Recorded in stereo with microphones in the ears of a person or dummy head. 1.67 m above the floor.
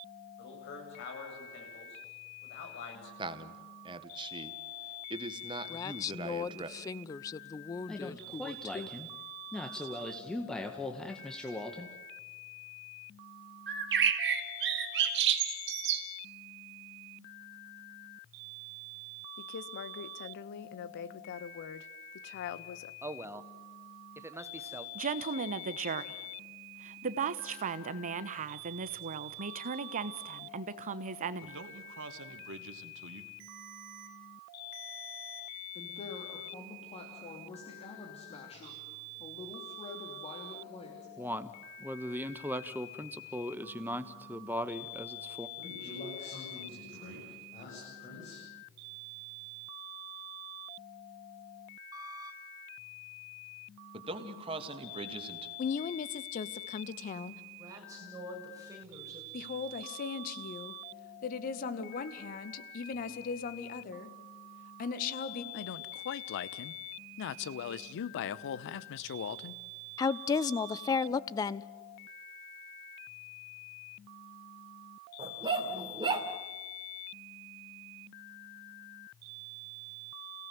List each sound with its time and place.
0.4 s a man speaking: 60° left (ahead or behind), 8.5 m
3.2 s a man speaking: 25° right (ahead or behind), 1.5 m
5.7 s a woman speaking: 25° left (ahead or behind), 0.6 m
7.9 s a man speaking: 5° left (ahead or behind), 1.6 m
13.7 s a bird: 60° right (ahead or behind), 2 m
19.4 s a woman speaking: 60° left (ahead or behind), 1.3 m
23.0 s a man speaking: 15° right (ahead or behind), 1.2 m
24.9 s a woman speaking: 40° right (ahead or behind), 1.1 m
31.4 s a man speaking: 70° right (ahead or behind), 2.0 m
33.4 s a ringtone: 60° right (ahead or behind), 2.5 m
35.8 s a woman speaking: 30° left (ahead or behind), 3.5 m
41.2 s a man speaking: 10° right (ahead or behind), 1.2 m
45.6 s a man speaking: 40° left (ahead or behind), 9 m
51.9 s a squeak: 20° right (ahead or behind), 0.8 m
53.9 s a man speaking: 30° right (ahead or behind), 2.5 m
55.6 s a woman speaking: 45° left (ahead or behind), 1.2 m
57.6 s a woman speaking: 15° right (ahead or behind), 7 m
59.3 s a woman speaking: 50° left (ahead or behind), 1.8 m
65.5 s a man speaking: 60° left (ahead or behind), 1.0 m
70.0 s a woman speaking: 25° left (ahead or behind), 0.8 m
75.2 s a dog barking: 20° right (ahead or behind), 2.5 m